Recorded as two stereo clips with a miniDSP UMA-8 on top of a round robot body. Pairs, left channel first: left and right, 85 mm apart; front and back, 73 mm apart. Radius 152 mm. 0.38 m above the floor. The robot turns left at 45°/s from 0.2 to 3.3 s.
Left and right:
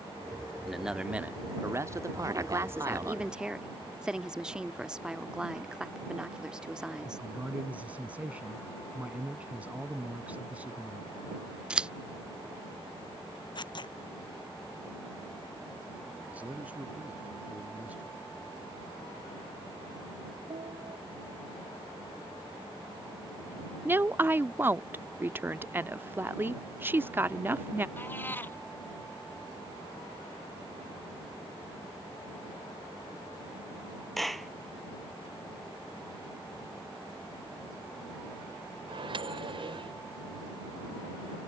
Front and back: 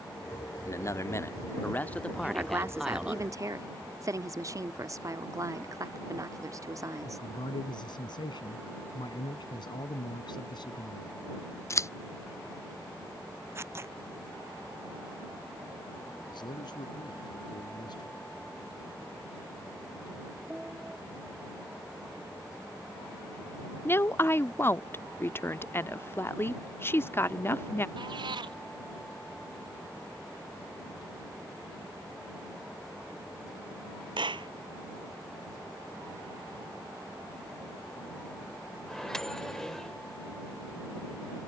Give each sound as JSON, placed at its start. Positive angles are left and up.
{"t": 0.7, "sound": "a man speaking", "azimuth_deg": 0}
{"t": 2.2, "sound": "a woman speaking", "azimuth_deg": -115}
{"t": 7.0, "sound": "a man speaking", "azimuth_deg": -15}
{"t": 11.7, "sound": "scissors", "azimuth_deg": -15}
{"t": 13.6, "sound": "tearing paper", "azimuth_deg": 125}
{"t": 16.3, "sound": "a man speaking", "azimuth_deg": -15}
{"t": 20.5, "sound": "a piano", "azimuth_deg": -100}
{"t": 23.9, "sound": "a woman speaking", "azimuth_deg": -40}
{"t": 28.0, "sound": "a cat meowing", "azimuth_deg": 160}
{"t": 34.2, "sound": "a clap", "azimuth_deg": 180}
{"t": 38.9, "sound": "a microwave", "azimuth_deg": -85}